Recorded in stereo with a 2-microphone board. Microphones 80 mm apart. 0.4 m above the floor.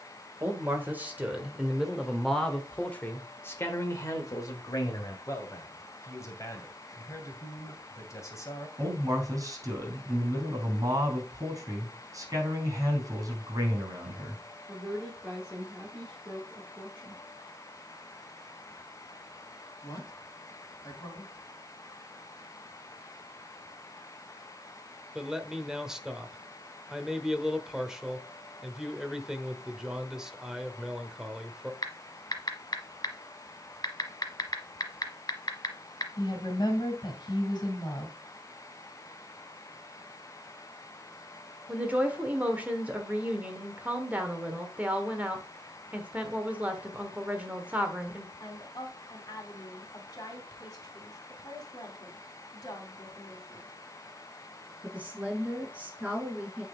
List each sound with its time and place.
0.4 s a man speaking: 30° right (ahead or behind), 1.8 m; by 5.2 s 50° left (ahead or behind), 2 m
5.3 s a man speaking: 40° left (ahead or behind), 1.9 m
8.8 s a man speaking: 40° right (ahead or behind), 3.5 m
14.7 s a woman speaking: 10° right (ahead or behind), 4.5 m
19.8 s a man speaking: 45° left (ahead or behind), 2.5 m
25.1 s a man speaking: 5° right (ahead or behind), 0.9 m
31.8 s typing on a keyboard: 50° left (ahead or behind), 1.0 m
36.2 s a woman speaking: 55° left (ahead or behind), 2.5 m
41.7 s a woman speaking: 20° right (ahead or behind), 1.2 m
48.4 s a woman speaking: 45° left (ahead or behind), 3 m
54.8 s a woman speaking: 20° right (ahead or behind), 4.5 m